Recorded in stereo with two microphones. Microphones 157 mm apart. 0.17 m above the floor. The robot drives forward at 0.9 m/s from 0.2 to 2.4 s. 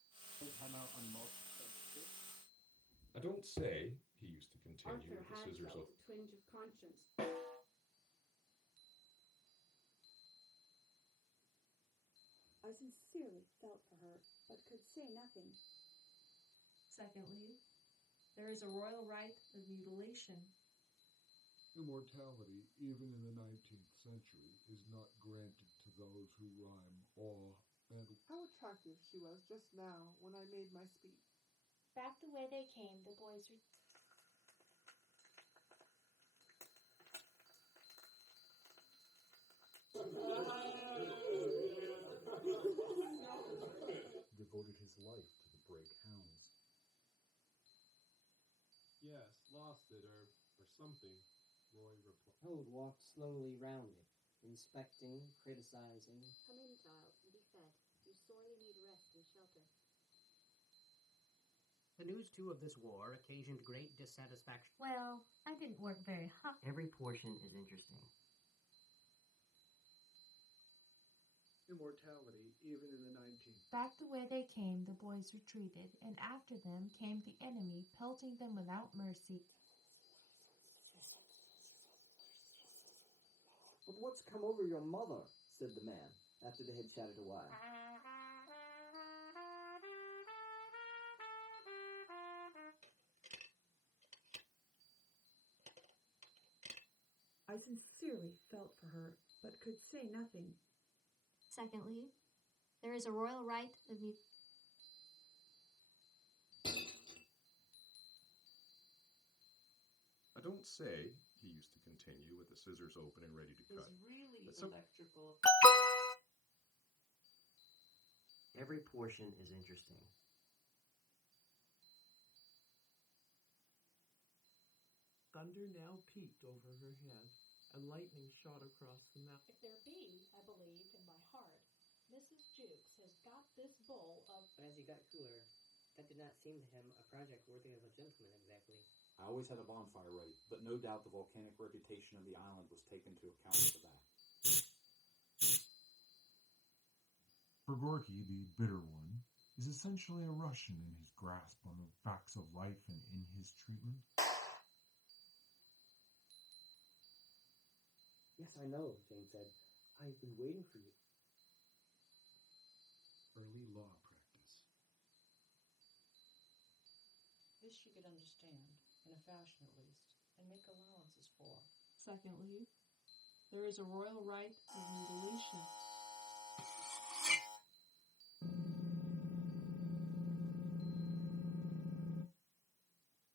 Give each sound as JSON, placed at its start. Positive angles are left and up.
{"t": 0.4, "sound": "hammering", "side_deg": -30, "distance_m": 0.8}
{"t": 3.1, "sound": "a man speaking", "side_deg": 35, "distance_m": 2.5}
{"t": 4.8, "sound": "a woman speaking", "side_deg": 5, "distance_m": 3.5}
{"t": 7.2, "sound": "a snare drum", "side_deg": 40, "distance_m": 3.0}
{"t": 12.6, "sound": "a woman speaking", "side_deg": 15, "distance_m": 4.5}
{"t": 16.9, "sound": "a woman speaking", "side_deg": -15, "distance_m": 2.5}
{"t": 21.8, "sound": "a man speaking", "side_deg": -30, "distance_m": 1.7}
{"t": 28.3, "sound": "a woman speaking", "side_deg": 15, "distance_m": 4.0}
{"t": 32.0, "sound": "a woman speaking", "side_deg": -10, "distance_m": 3.0}
{"t": 33.7, "sound": "frying", "side_deg": 15, "distance_m": 4.5}
{"t": 39.9, "sound": "laughter", "side_deg": 15, "distance_m": 5.5}
{"t": 44.3, "sound": "a man speaking", "side_deg": 15, "distance_m": 6.0}
{"t": 49.0, "sound": "a man speaking", "side_deg": 5, "distance_m": 5.5}
{"t": 52.4, "sound": "a man speaking", "side_deg": 30, "distance_m": 5.5}
{"t": 56.4, "sound": "a woman speaking", "side_deg": 10, "distance_m": 7.0}
{"t": 62.0, "sound": "a man speaking", "side_deg": 25, "distance_m": 1.1}
{"t": 64.8, "sound": "a woman speaking", "side_deg": -10, "distance_m": 1.2}
{"t": 66.6, "sound": "a man speaking", "side_deg": 10, "distance_m": 1.2}
{"t": 71.7, "sound": "a man speaking", "side_deg": -5, "distance_m": 2.5}
{"t": 73.7, "sound": "a woman speaking", "side_deg": -20, "distance_m": 1.3}
{"t": 79.5, "sound": "whispering", "side_deg": 15, "distance_m": 4.0}
{"t": 83.9, "sound": "a man speaking", "side_deg": 15, "distance_m": 4.0}
{"t": 87.5, "sound": "a trumpet", "side_deg": 35, "distance_m": 1.6}
{"t": 92.8, "sound": "a dropped coin", "side_deg": -45, "distance_m": 0.8}
{"t": 97.5, "sound": "a woman speaking", "side_deg": 10, "distance_m": 2.0}
{"t": 101.5, "sound": "a woman speaking", "side_deg": 0, "distance_m": 1.0}
{"t": 106.6, "sound": "breaking glass", "side_deg": 30, "distance_m": 1.9}
{"t": 110.3, "sound": "a man speaking", "side_deg": 25, "distance_m": 1.2}
{"t": 113.7, "sound": "a woman speaking", "side_deg": 20, "distance_m": 4.0}
{"t": 115.4, "sound": "an alarm", "side_deg": 25, "distance_m": 0.9}
{"t": 118.5, "sound": "a man speaking", "side_deg": 20, "distance_m": 2.0}
{"t": 125.3, "sound": "a woman speaking", "side_deg": 15, "distance_m": 1.5}
{"t": 129.5, "sound": "a woman speaking", "side_deg": 30, "distance_m": 4.0}
{"t": 134.6, "sound": "a man speaking", "side_deg": 15, "distance_m": 4.0}
{"t": 139.2, "sound": "a man speaking", "side_deg": 15, "distance_m": 4.5}
{"t": 143.5, "sound": "a hiss", "side_deg": -35, "distance_m": 0.5}
{"t": 147.7, "sound": "a man speaking", "side_deg": 45, "distance_m": 1.7}
{"t": 154.2, "sound": "a clap", "side_deg": 20, "distance_m": 2.5}
{"t": 158.4, "sound": "a man speaking", "side_deg": 15, "distance_m": 4.0}
{"t": 163.3, "sound": "a man speaking", "side_deg": -30, "distance_m": 1.7}
{"t": 167.6, "sound": "a woman speaking", "side_deg": 0, "distance_m": 4.0}
{"t": 172.0, "sound": "a woman speaking", "side_deg": -30, "distance_m": 1.3}
{"t": 174.7, "sound": "a buzzer", "side_deg": 25, "distance_m": 5.0}
{"t": 176.6, "sound": "cutlery clinking", "side_deg": -5, "distance_m": 0.8}
{"t": 178.4, "sound": "typing on a keyboard", "side_deg": 25, "distance_m": 1.7}